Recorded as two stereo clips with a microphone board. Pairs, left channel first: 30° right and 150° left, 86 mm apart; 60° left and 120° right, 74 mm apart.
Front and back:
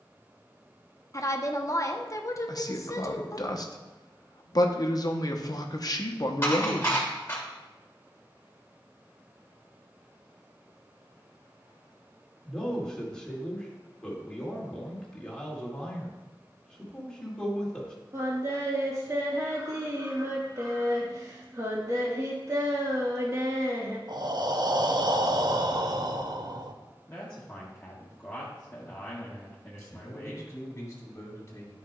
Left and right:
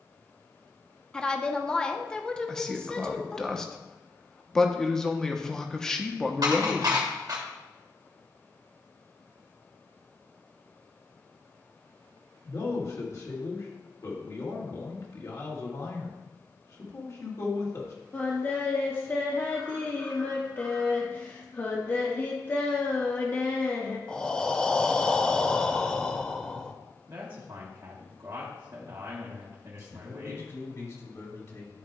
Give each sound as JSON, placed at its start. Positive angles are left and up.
{"t": 1.1, "sound": "a woman speaking", "azimuth_deg": -10, "distance_m": 0.6}
{"t": 2.5, "sound": "a man speaking", "azimuth_deg": -20, "distance_m": 0.7}
{"t": 6.4, "sound": "dishes clattering", "azimuth_deg": -95, "distance_m": 1.4}
{"t": 12.4, "sound": "a man speaking", "azimuth_deg": 45, "distance_m": 1.5}
{"t": 18.1, "sound": "singing", "azimuth_deg": 110, "distance_m": 1.2}
{"t": 24.1, "sound": "breathing", "azimuth_deg": 135, "distance_m": 0.5}
{"t": 27.1, "sound": "a man speaking", "azimuth_deg": -100, "distance_m": 1.1}
{"t": 29.8, "sound": "a man speaking", "azimuth_deg": 20, "distance_m": 1.8}